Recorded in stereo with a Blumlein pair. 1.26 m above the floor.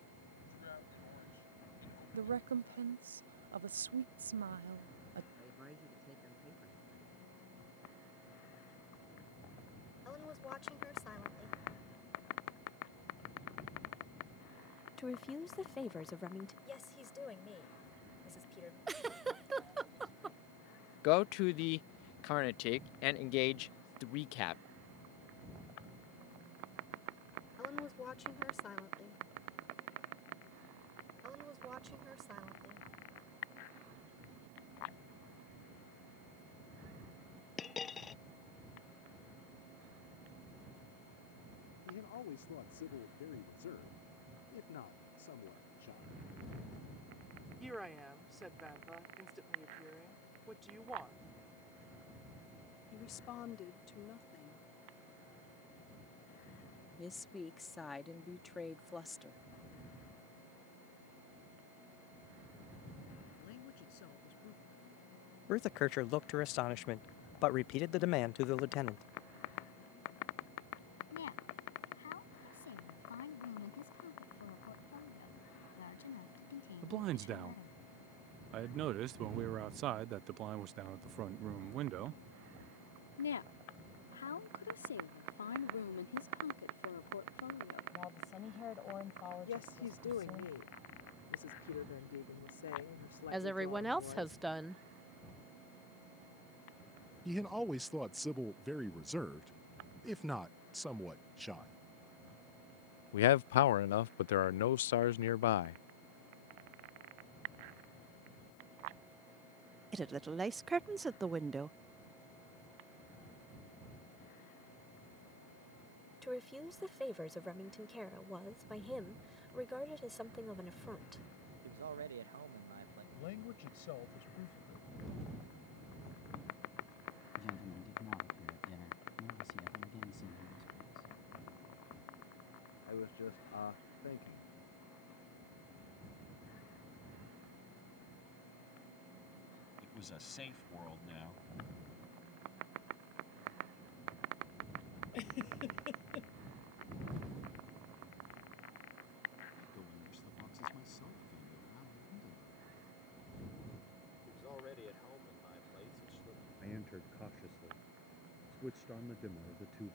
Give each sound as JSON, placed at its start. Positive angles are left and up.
{"t": 0.4, "sound": "a man speaking", "azimuth_deg": 70}
{"t": 2.1, "sound": "a woman speaking", "azimuth_deg": -70}
{"t": 5.4, "sound": "a man speaking", "azimuth_deg": 0}
{"t": 10.1, "sound": "a woman speaking", "azimuth_deg": 20}
{"t": 15.0, "sound": "a woman speaking", "azimuth_deg": 15}
{"t": 16.6, "sound": "a woman speaking", "azimuth_deg": 15}
{"t": 18.9, "sound": "a giggle", "azimuth_deg": -10}
{"t": 21.0, "sound": "a man speaking", "azimuth_deg": 45}
{"t": 27.6, "sound": "a woman speaking", "azimuth_deg": 20}
{"t": 31.2, "sound": "a woman speaking", "azimuth_deg": -20}
{"t": 37.6, "sound": "a dropped coin", "azimuth_deg": 20}
{"t": 41.9, "sound": "a man speaking", "azimuth_deg": 60}
{"t": 47.6, "sound": "a woman speaking", "azimuth_deg": 0}
{"t": 52.9, "sound": "a woman speaking", "azimuth_deg": 35}
{"t": 57.0, "sound": "a woman speaking", "azimuth_deg": 10}
{"t": 63.4, "sound": "a man speaking", "azimuth_deg": 50}
{"t": 65.5, "sound": "a man speaking", "azimuth_deg": 40}
{"t": 71.1, "sound": "a woman speaking", "azimuth_deg": 65}
{"t": 76.8, "sound": "a man speaking", "azimuth_deg": -35}
{"t": 83.2, "sound": "a woman speaking", "azimuth_deg": 70}
{"t": 87.9, "sound": "a woman speaking", "azimuth_deg": 30}
{"t": 89.5, "sound": "a woman speaking", "azimuth_deg": 65}
{"t": 93.3, "sound": "a woman speaking", "azimuth_deg": -5}
{"t": 97.2, "sound": "a man speaking", "azimuth_deg": 0}
{"t": 103.1, "sound": "a man speaking", "azimuth_deg": 55}
{"t": 109.9, "sound": "a woman speaking", "azimuth_deg": -15}
{"t": 116.2, "sound": "a woman speaking", "azimuth_deg": 0}
{"t": 121.6, "sound": "a man speaking", "azimuth_deg": -70}
{"t": 123.1, "sound": "a man speaking", "azimuth_deg": 50}
{"t": 127.4, "sound": "a man speaking", "azimuth_deg": 30}
{"t": 132.9, "sound": "a man speaking", "azimuth_deg": 70}
{"t": 139.8, "sound": "a man speaking", "azimuth_deg": 20}
{"t": 145.1, "sound": "a giggle", "azimuth_deg": 35}
{"t": 149.6, "sound": "a man speaking", "azimuth_deg": 40}
{"t": 154.3, "sound": "a man speaking", "azimuth_deg": 20}
{"t": 156.6, "sound": "a man speaking", "azimuth_deg": 0}